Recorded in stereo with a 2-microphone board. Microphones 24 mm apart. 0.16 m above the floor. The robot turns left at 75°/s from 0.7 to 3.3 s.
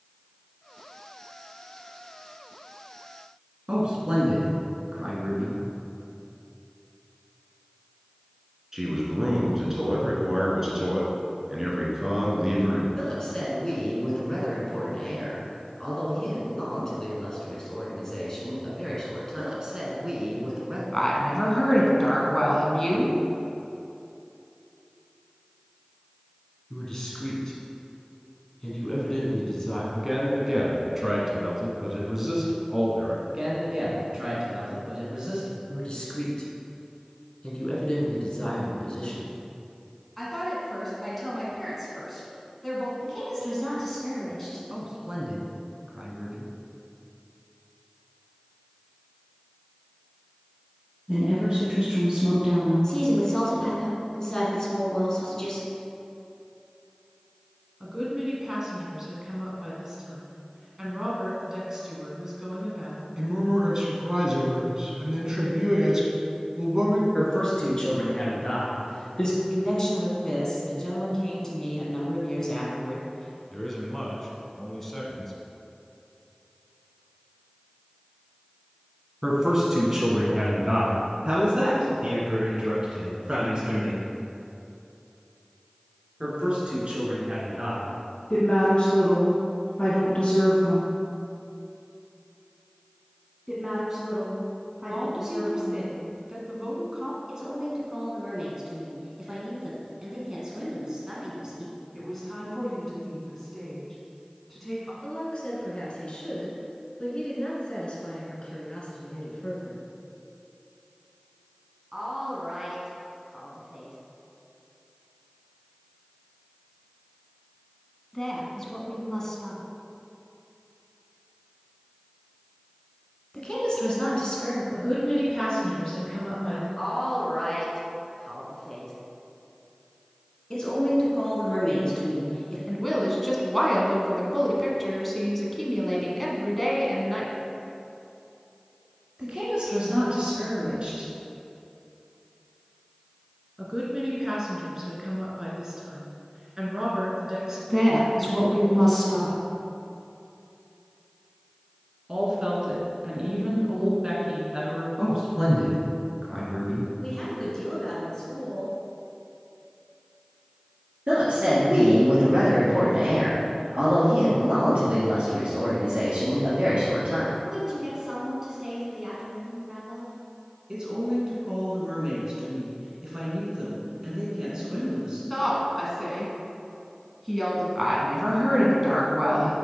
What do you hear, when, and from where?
3.7 s a man speaking: 45° right (ahead or behind), 1.7 m
8.7 s a man speaking: 15° right (ahead or behind), 1.5 m
13.0 s a woman speaking: 25° left (ahead or behind), 1.9 m
19.4 s a woman speaking: 30° right (ahead or behind), 1.3 m
20.9 s a woman speaking: 25° left (ahead or behind), 1.1 m
26.7 s a man speaking: 25° left (ahead or behind), 1.6 m
29.9 s a man speaking: 10° right (ahead or behind), 1.1 m
33.3 s a man speaking: 35° right (ahead or behind), 2.0 m
35.7 s a man speaking: 40° left (ahead or behind), 1.5 m
40.2 s a woman speaking: centre (ahead or behind), 1.7 m
43.0 s a woman speaking: 15° left (ahead or behind), 1.8 m
44.7 s a man speaking: 30° right (ahead or behind), 1.1 m
51.1 s a woman speaking: 35° right (ahead or behind), 1.8 m
52.8 s a woman speaking: 25° left (ahead or behind), 1.6 m
57.8 s a woman speaking: 20° right (ahead or behind), 1.5 m
63.2 s a man speaking: 30° right (ahead or behind), 1.1 m
67.1 s a man speaking: 30° left (ahead or behind), 2.0 m
69.4 s a woman speaking: 25° left (ahead or behind), 1.3 m
73.5 s a man speaking: 15° left (ahead or behind), 1.1 m
79.2 s a man speaking: 20° right (ahead or behind), 1.1 m
81.2 s a man speaking: 40° right (ahead or behind), 1.3 m
86.2 s a man speaking: 50° right (ahead or behind), 2 m
88.3 s a woman speaking: 45° left (ahead or behind), 1.6 m
93.5 s a woman speaking: 15° right (ahead or behind), 1.1 m
94.9 s a woman speaking: 30° right (ahead or behind), 1.2 m
97.3 s a woman speaking: 30° right (ahead or behind), 1.7 m
101.9 s a woman speaking: centre (ahead or behind), 1.6 m
105.0 s a woman speaking: 50° left (ahead or behind), 1.5 m
111.9 s a woman speaking: 25° right (ahead or behind), 1.5 m
118.1 s a woman speaking: 20° left (ahead or behind), 1.0 m
123.3 s a woman speaking: 40° left (ahead or behind), 1.6 m
124.7 s a woman speaking: 25° left (ahead or behind), 1.7 m
126.8 s a woman speaking: 10° left (ahead or behind), 1.4 m
130.5 s a woman speaking: 35° left (ahead or behind), 1.8 m
132.7 s a woman speaking: 5° left (ahead or behind), 1.0 m
139.2 s a woman speaking: 45° right (ahead or behind), 1.9 m
143.6 s a woman speaking: 25° right (ahead or behind), 1.7 m
147.7 s a woman speaking: centre (ahead or behind), 1.4 m
152.1 s a woman speaking: 30° right (ahead or behind), 1.3 m
155.0 s a man speaking: 15° right (ahead or behind), 2.0 m
157.0 s a woman speaking: 25° left (ahead or behind), 2 m
161.1 s a woman speaking: 55° right (ahead or behind), 1.8 m
167.5 s a woman speaking: 20° right (ahead or behind), 1.8 m
170.7 s a woman speaking: 30° right (ahead or behind), 1.9 m
175.3 s a woman speaking: centre (ahead or behind), 1.4 m
177.8 s a woman speaking: 15° right (ahead or behind), 1.3 m